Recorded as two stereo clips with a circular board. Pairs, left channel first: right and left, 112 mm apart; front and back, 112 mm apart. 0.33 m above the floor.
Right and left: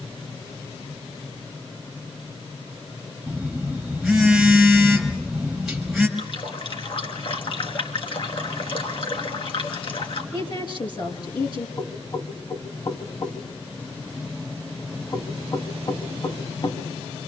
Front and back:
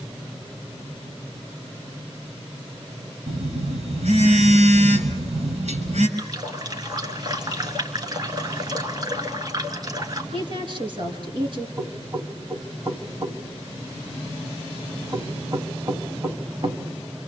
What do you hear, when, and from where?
3.3 s a phone buzzing: straight behind, 5.5 m
6.2 s a running tap: 125° right, 3.5 m
10.3 s a woman speaking: 135° right, 7 m
11.8 s knocking: 135° right, 2.5 m